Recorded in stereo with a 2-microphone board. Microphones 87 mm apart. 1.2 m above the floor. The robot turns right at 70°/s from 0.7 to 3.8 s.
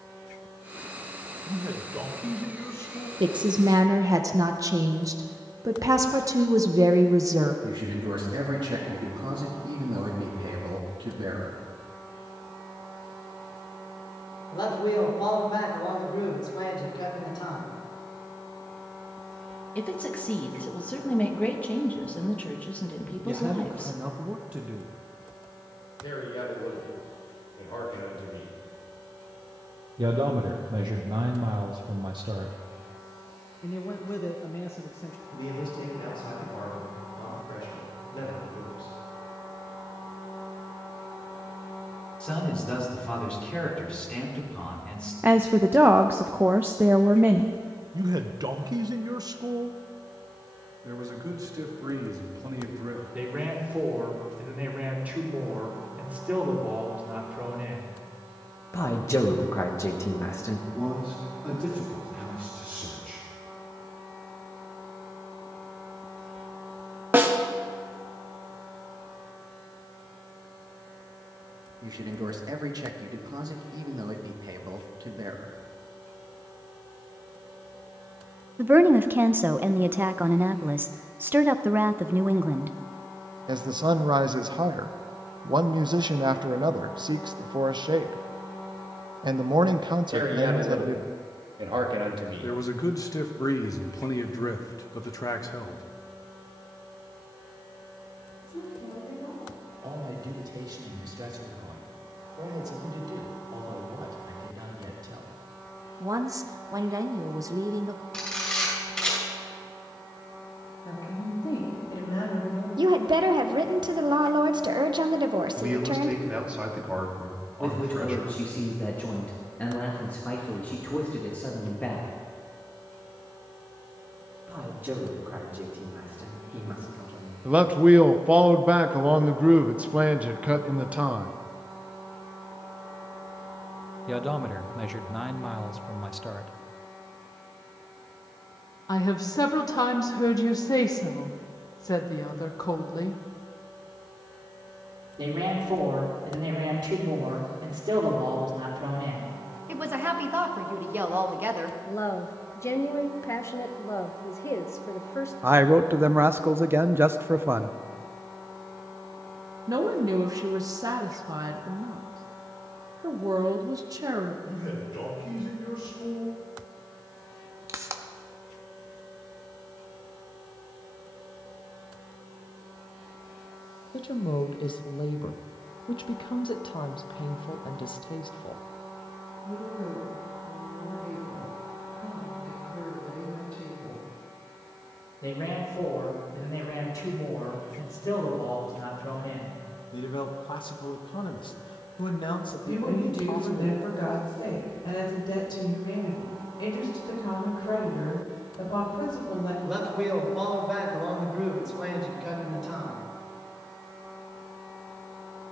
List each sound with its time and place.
1.5 s a man speaking: 60° right, 1.4 m; by 3.1 s 55° left, 1.4 m
3.2 s a woman speaking: 85° right, 0.9 m; by 7.5 s 45° right, 0.9 m
7.6 s a man speaking: 80° right, 2.5 m
14.5 s a man speaking: 65° left (ahead or behind), 3.5 m
19.8 s a woman speaking: 20° left (ahead or behind), 1.6 m
23.2 s a man speaking: 20° right (ahead or behind), 0.9 m
26.0 s a man speaking: 75° left (ahead or behind), 4 m
30.0 s a man speaking: 65° right (ahead or behind), 1.0 m
33.6 s a man speaking: 30° left (ahead or behind), 0.9 m
35.3 s a man speaking: 85° left, 3.5 m
42.2 s a man speaking: 10° left (ahead or behind), 3.5 m
45.2 s a woman speaking: 25° right (ahead or behind), 0.5 m
47.9 s a man speaking: 50° right (ahead or behind), 0.7 m
50.8 s a man speaking: 45° right (ahead or behind), 1.9 m
53.1 s a man speaking: 20° right (ahead or behind), 3.5 m
58.7 s a man speaking: 35° left (ahead or behind), 1.5 m
60.7 s a man speaking: 15° left (ahead or behind), 2.5 m
67.1 s a snare drum: 25° right (ahead or behind), 1.1 m
71.8 s a man speaking: 50° right (ahead or behind), 1.3 m
78.6 s a woman speaking: 25° right (ahead or behind), 0.6 m
83.5 s a man speaking: 65° right (ahead or behind), 0.6 m
90.1 s a man speaking: 75° right (ahead or behind), 1.8 m
92.4 s a man speaking: 45° left (ahead or behind), 1.1 m
98.4 s a woman speaking: 85° left, 5.5 m
99.8 s a man speaking: 55° right (ahead or behind), 3 m
106.0 s a woman speaking: 45° right (ahead or behind), 0.8 m
108.1 s a camera shutter: 10° left (ahead or behind), 5 m
110.8 s a woman speaking: 55° left (ahead or behind), 3 m
112.8 s a woman speaking: 65° right (ahead or behind), 0.9 m
115.6 s a man speaking: 15° right (ahead or behind), 2 m
117.6 s a man speaking: 20° left (ahead or behind), 1.7 m
124.5 s a man speaking: 25° right (ahead or behind), 3 m
127.5 s a man speaking: 15° right (ahead or behind), 0.7 m
134.1 s a man speaking: centre (ahead or behind), 0.7 m
138.9 s a woman speaking: 50° left (ahead or behind), 1.1 m
145.2 s a man speaking: 75° right (ahead or behind), 3.5 m
149.7 s a woman speaking: 25° right (ahead or behind), 1.2 m
151.9 s a woman speaking: 35° left (ahead or behind), 1.0 m
155.4 s a man speaking: 25° right (ahead or behind), 0.6 m
159.7 s a woman speaking: 50° right (ahead or behind), 0.8 m
164.4 s a man speaking: 75° left (ahead or behind), 6.5 m
167.7 s a pop: 35° right (ahead or behind), 0.9 m
173.9 s a woman speaking: 85° left, 0.8 m
179.4 s a woman speaking: 15° left (ahead or behind), 5 m
185.2 s a man speaking: 45° left (ahead or behind), 4 m
189.9 s a man speaking: 80° left, 1.3 m
192.7 s a woman speaking: 70° left (ahead or behind), 4.5 m
199.6 s a man speaking: centre (ahead or behind), 4.5 m